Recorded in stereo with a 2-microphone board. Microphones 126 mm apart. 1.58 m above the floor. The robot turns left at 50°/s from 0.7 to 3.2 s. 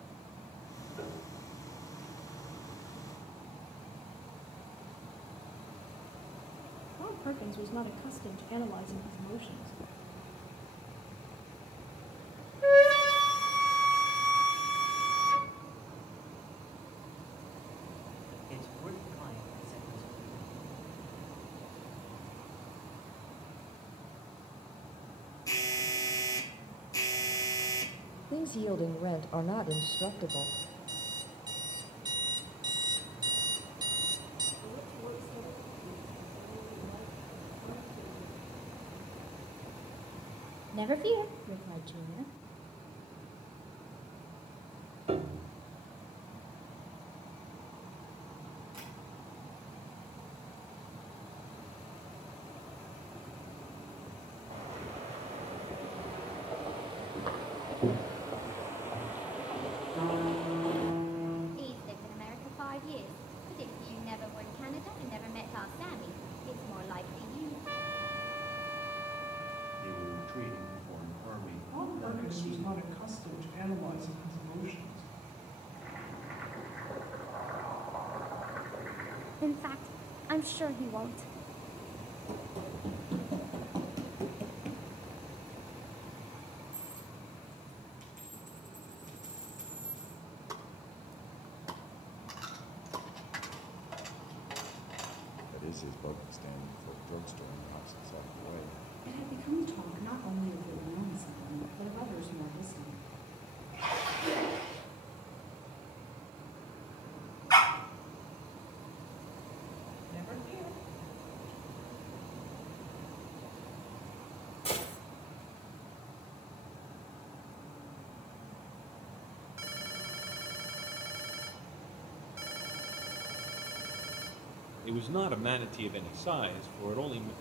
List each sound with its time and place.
1.0 s a piano: 5° left (ahead or behind), 4.5 m; by 1.4 s 15° right (ahead or behind), 4.5 m
7.0 s a woman speaking: 40° left (ahead or behind), 1.8 m
12.6 s a flute: 5° left (ahead or behind), 1.8 m
18.5 s a man speaking: 5° right (ahead or behind), 4 m
25.5 s an alarm: 25° left (ahead or behind), 1.0 m
28.3 s a woman speaking: 40° left (ahead or behind), 0.7 m
29.7 s an alarm clock: 30° right (ahead or behind), 1.0 m
34.6 s a woman speaking: 50° right (ahead or behind), 2 m
40.7 s a woman speaking: 35° right (ahead or behind), 0.9 m
45.1 s a piano: 50° right (ahead or behind), 0.6 m
48.7 s tapping: 40° right (ahead or behind), 7.5 m
54.5 s footsteps: 55° right (ahead or behind), 4 m; by 60.9 s 10° left (ahead or behind), 2.5 m
59.9 s a trumpet: 20° right (ahead or behind), 5 m
61.6 s a woman speaking: 10° left (ahead or behind), 1.5 m
67.7 s a trumpet: 15° right (ahead or behind), 0.6 m
69.8 s a man speaking: 55° right (ahead or behind), 3 m
71.7 s a woman speaking: 70° right (ahead or behind), 4.5 m
75.8 s boiling: 10° right (ahead or behind), 4.5 m
79.4 s a woman speaking: 15° right (ahead or behind), 0.6 m
82.3 s running footsteps: 60° right (ahead or behind), 3 m; by 84.8 s centre (ahead or behind), 1.8 m
86.7 s a dropped coin: 70° right (ahead or behind), 4.5 m
90.5 s a pop: 25° right (ahead or behind), 1.3 m
92.3 s a dropped coin: 5° right (ahead or behind), 2 m
95.5 s a man speaking: 70° left (ahead or behind), 0.8 m
99.0 s a woman speaking: 90° right, 3.5 m
103.7 s a splash: 45° right (ahead or behind), 6.5 m
107.5 s a dog barking: 30° left (ahead or behind), 1.3 m
110.1 s a woman speaking: 20° right (ahead or behind), 6.5 m
114.7 s a gunshot: 50° left (ahead or behind), 1.7 m
119.6 s a ringtone: 20° right (ahead or behind), 1.2 m
124.8 s a man speaking: 55° right (ahead or behind), 0.7 m